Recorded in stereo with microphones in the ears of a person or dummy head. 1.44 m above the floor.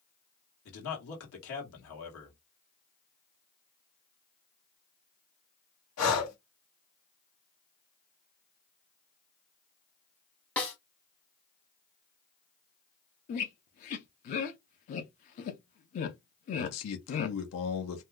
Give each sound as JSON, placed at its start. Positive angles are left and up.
{"t": 0.7, "sound": "a man speaking", "side_deg": 80, "distance_m": 1.6}
{"t": 6.0, "sound": "breathing", "side_deg": 85, "distance_m": 1.4}
{"t": 10.6, "sound": "a snare drum", "side_deg": 10, "distance_m": 0.9}
{"t": 13.3, "sound": "a squeak", "side_deg": 40, "distance_m": 0.7}
{"t": 16.6, "sound": "a man speaking", "side_deg": 80, "distance_m": 0.8}